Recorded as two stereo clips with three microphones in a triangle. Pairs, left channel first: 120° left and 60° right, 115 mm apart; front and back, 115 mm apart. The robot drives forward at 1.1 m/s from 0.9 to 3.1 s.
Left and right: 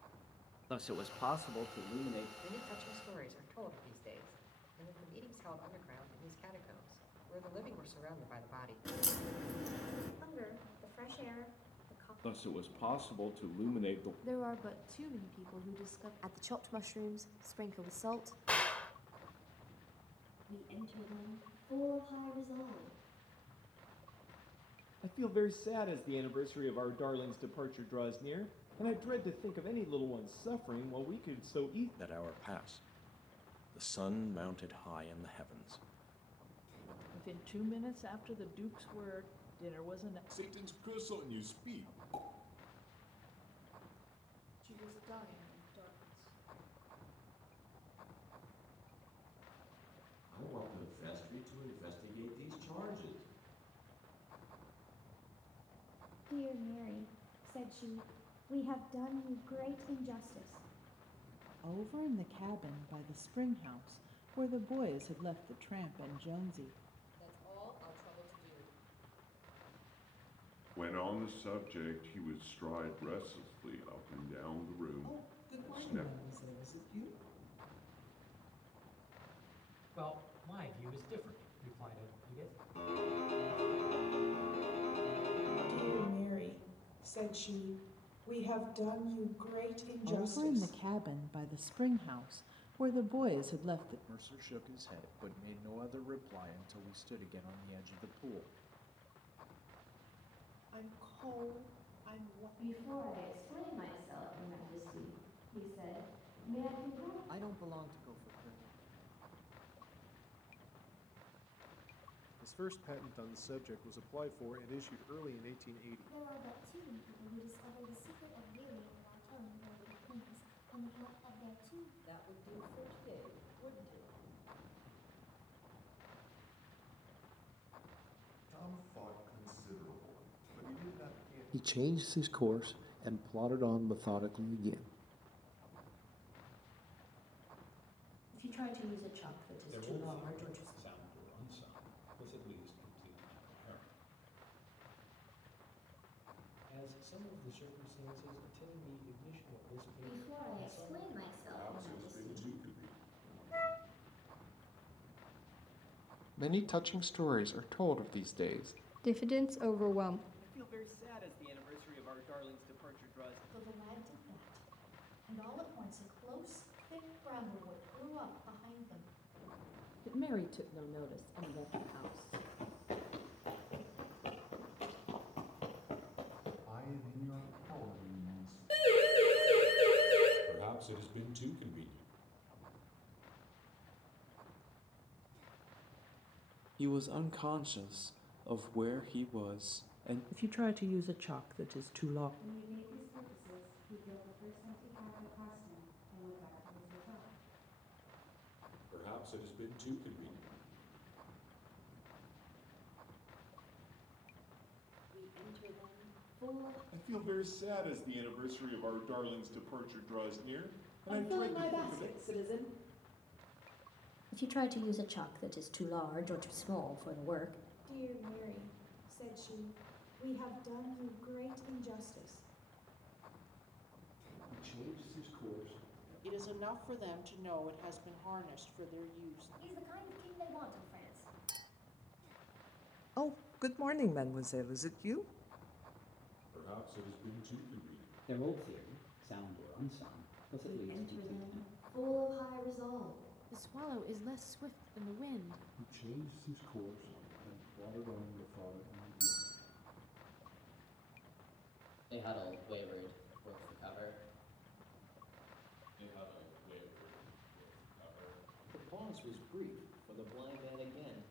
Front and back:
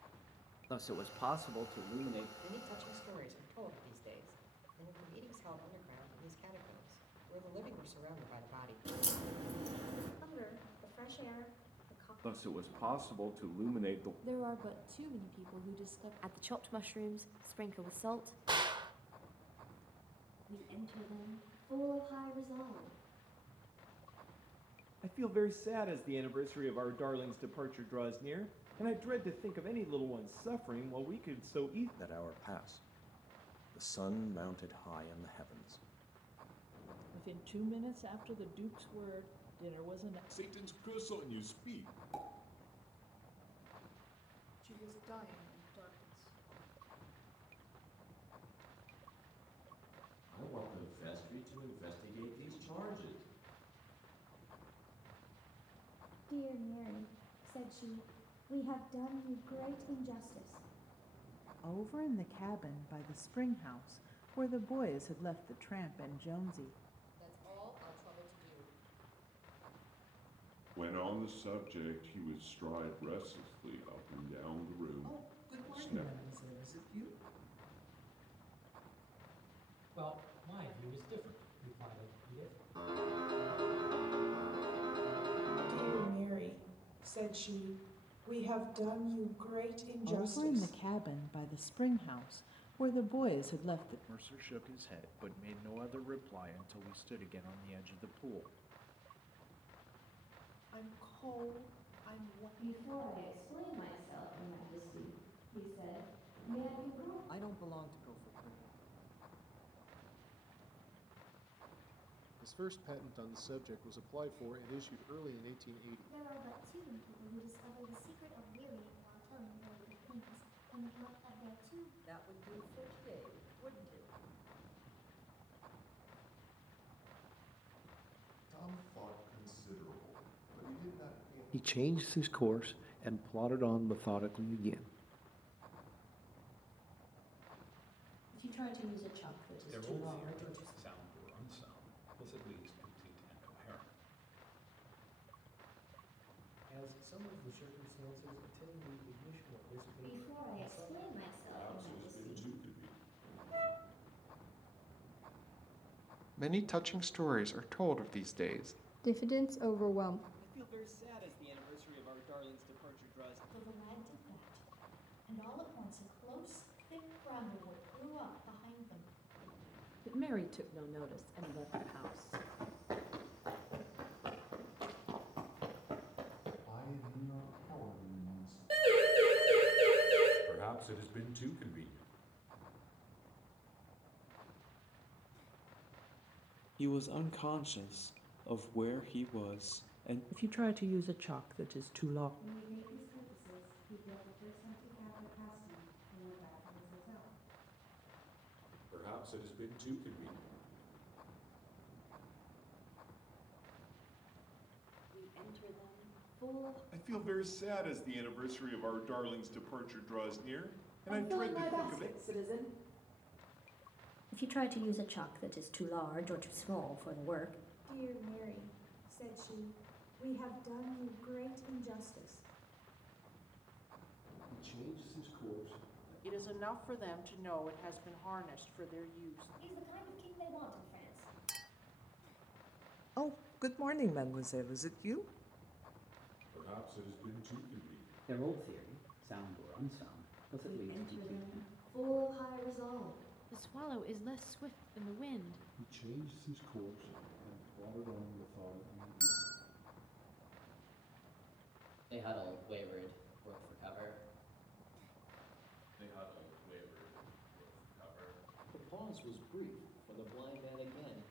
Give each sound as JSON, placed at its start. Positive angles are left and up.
{"t": 0.7, "sound": "a man speaking", "azimuth_deg": 20, "distance_m": 0.6}
{"t": 2.4, "sound": "a man speaking", "azimuth_deg": -155, "distance_m": 2.0}
{"t": 8.8, "sound": "a crack", "azimuth_deg": -145, "distance_m": 4.5}
{"t": 10.2, "sound": "a woman speaking", "azimuth_deg": 55, "distance_m": 2.5}
{"t": 12.2, "sound": "a man speaking", "azimuth_deg": 120, "distance_m": 0.8}
{"t": 14.2, "sound": "a woman speaking", "azimuth_deg": -160, "distance_m": 0.9}
{"t": 16.2, "sound": "a woman speaking", "azimuth_deg": -110, "distance_m": 0.7}
{"t": 18.5, "sound": "a gunshot", "azimuth_deg": -170, "distance_m": 0.7}
{"t": 20.5, "sound": "a woman speaking", "azimuth_deg": 140, "distance_m": 6.5}
{"t": 25.0, "sound": "a man speaking", "azimuth_deg": 120, "distance_m": 0.7}
{"t": 32.0, "sound": "a man speaking", "azimuth_deg": 35, "distance_m": 0.7}
{"t": 37.1, "sound": "a woman speaking", "azimuth_deg": -160, "distance_m": 0.7}
{"t": 40.3, "sound": "a man speaking", "azimuth_deg": -25, "distance_m": 1.5}
{"t": 42.1, "sound": "a pop", "azimuth_deg": 90, "distance_m": 5.5}
{"t": 44.6, "sound": "a woman speaking", "azimuth_deg": -90, "distance_m": 2.0}
{"t": 50.3, "sound": "a man speaking", "azimuth_deg": 60, "distance_m": 8.0}
{"t": 56.3, "sound": "a woman speaking", "azimuth_deg": 45, "distance_m": 1.7}
{"t": 61.6, "sound": "a woman speaking", "azimuth_deg": -65, "distance_m": 0.6}
{"t": 67.2, "sound": "a woman speaking", "azimuth_deg": 145, "distance_m": 3.0}
{"t": 70.8, "sound": "a man speaking", "azimuth_deg": -165, "distance_m": 1.4}
{"t": 75.0, "sound": "a woman speaking", "azimuth_deg": 140, "distance_m": 5.5}
{"t": 80.0, "sound": "a man speaking", "azimuth_deg": -145, "distance_m": 5.0}
{"t": 82.8, "sound": "a piano", "azimuth_deg": 130, "distance_m": 3.0}
{"t": 85.7, "sound": "a woman speaking", "azimuth_deg": 145, "distance_m": 3.5}
{"t": 90.1, "sound": "a woman speaking", "azimuth_deg": -25, "distance_m": 0.6}
{"t": 94.1, "sound": "a man speaking", "azimuth_deg": -105, "distance_m": 0.9}
{"t": 100.7, "sound": "a woman speaking", "azimuth_deg": -35, "distance_m": 2.5}
{"t": 102.6, "sound": "a woman speaking", "azimuth_deg": 30, "distance_m": 7.5}
{"t": 107.3, "sound": "a man speaking", "azimuth_deg": -25, "distance_m": 0.9}
{"t": 112.4, "sound": "a man speaking", "azimuth_deg": 170, "distance_m": 0.7}
{"t": 116.1, "sound": "a woman speaking", "azimuth_deg": 155, "distance_m": 6.0}
{"t": 122.1, "sound": "a man speaking", "azimuth_deg": 90, "distance_m": 3.5}
{"t": 128.5, "sound": "a man speaking", "azimuth_deg": 50, "distance_m": 3.5}
{"t": 131.5, "sound": "a man speaking", "azimuth_deg": -70, "distance_m": 0.6}
{"t": 138.3, "sound": "a woman speaking", "azimuth_deg": 55, "distance_m": 5.5}
{"t": 139.7, "sound": "a man speaking", "azimuth_deg": 95, "distance_m": 4.0}
{"t": 146.7, "sound": "a man speaking", "azimuth_deg": 115, "distance_m": 4.0}
{"t": 150.0, "sound": "a woman speaking", "azimuth_deg": 0, "distance_m": 8.5}
{"t": 151.4, "sound": "a man speaking", "azimuth_deg": 0, "distance_m": 5.5}
{"t": 153.5, "sound": "a flute", "azimuth_deg": -175, "distance_m": 0.5}
{"t": 156.4, "sound": "a man speaking", "azimuth_deg": 85, "distance_m": 0.8}
{"t": 159.0, "sound": "a woman speaking", "azimuth_deg": 20, "distance_m": 0.7}
{"t": 160.4, "sound": "a man speaking", "azimuth_deg": -165, "distance_m": 1.9}
{"t": 163.5, "sound": "a woman speaking", "azimuth_deg": 0, "distance_m": 3.5}
{"t": 170.1, "sound": "a woman speaking", "azimuth_deg": 95, "distance_m": 1.0}
{"t": 171.4, "sound": "running footsteps", "azimuth_deg": 120, "distance_m": 7.0}
{"t": 176.7, "sound": "a man speaking", "azimuth_deg": 35, "distance_m": 3.5}
{"t": 178.7, "sound": "a siren", "azimuth_deg": 145, "distance_m": 5.0}
{"t": 180.5, "sound": "a man speaking", "azimuth_deg": -70, "distance_m": 2.5}
{"t": 186.8, "sound": "a man speaking", "azimuth_deg": -20, "distance_m": 0.8}
{"t": 190.3, "sound": "a woman speaking", "azimuth_deg": -120, "distance_m": 0.5}
{"t": 192.4, "sound": "a woman speaking", "azimuth_deg": 25, "distance_m": 9.5}
{"t": 198.9, "sound": "a man speaking", "azimuth_deg": 140, "distance_m": 3.5}
{"t": 205.1, "sound": "a woman speaking", "azimuth_deg": -30, "distance_m": 1.9}
{"t": 206.9, "sound": "a man speaking", "azimuth_deg": -90, "distance_m": 2.0}
{"t": 211.1, "sound": "a woman speaking", "azimuth_deg": 115, "distance_m": 2.0}
{"t": 214.3, "sound": "a woman speaking", "azimuth_deg": 70, "distance_m": 1.5}
{"t": 217.9, "sound": "a woman speaking", "azimuth_deg": 65, "distance_m": 2.5}
{"t": 224.5, "sound": "a man speaking", "azimuth_deg": 40, "distance_m": 9.5}
{"t": 226.2, "sound": "a woman speaking", "azimuth_deg": -75, "distance_m": 1.6}
{"t": 229.6, "sound": "a woman speaking", "azimuth_deg": 5, "distance_m": 5.5}
{"t": 231.5, "sound": "a clink", "azimuth_deg": -95, "distance_m": 0.5}
{"t": 233.2, "sound": "a woman speaking", "azimuth_deg": 60, "distance_m": 0.6}
{"t": 236.5, "sound": "a man speaking", "azimuth_deg": 165, "distance_m": 5.5}
{"t": 238.3, "sound": "a man speaking", "azimuth_deg": 115, "distance_m": 1.5}
{"t": 240.7, "sound": "a woman speaking", "azimuth_deg": 65, "distance_m": 8.0}
{"t": 243.5, "sound": "a woman speaking", "azimuth_deg": -70, "distance_m": 0.9}
{"t": 245.8, "sound": "a man speaking", "azimuth_deg": -175, "distance_m": 5.0}
{"t": 249.2, "sound": "a bell", "azimuth_deg": 80, "distance_m": 3.0}
{"t": 252.1, "sound": "a man speaking", "azimuth_deg": 155, "distance_m": 5.0}
{"t": 256.0, "sound": "a man speaking", "azimuth_deg": 110, "distance_m": 6.5}
{"t": 258.6, "sound": "a man speaking", "azimuth_deg": -20, "distance_m": 3.0}